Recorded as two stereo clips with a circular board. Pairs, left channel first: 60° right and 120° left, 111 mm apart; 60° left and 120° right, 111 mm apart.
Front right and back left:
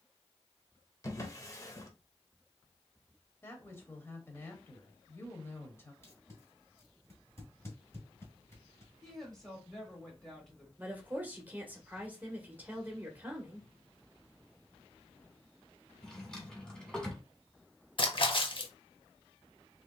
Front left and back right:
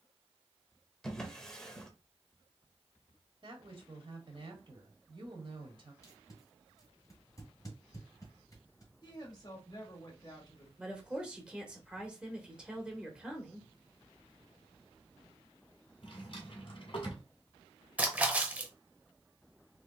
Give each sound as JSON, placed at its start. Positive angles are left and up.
{"t": 1.0, "sound": "a drawer", "azimuth_deg": -20, "distance_m": 0.8}
{"t": 3.4, "sound": "a woman speaking", "azimuth_deg": -120, "distance_m": 1.3}
{"t": 6.0, "sound": "tape being pulled", "azimuth_deg": 0, "distance_m": 2.0}
{"t": 9.0, "sound": "a woman speaking", "azimuth_deg": 25, "distance_m": 1.9}
{"t": 10.8, "sound": "a woman speaking", "azimuth_deg": 170, "distance_m": 1.2}
{"t": 16.0, "sound": "a drawer", "azimuth_deg": 25, "distance_m": 1.7}
{"t": 18.0, "sound": "a splash", "azimuth_deg": -50, "distance_m": 0.7}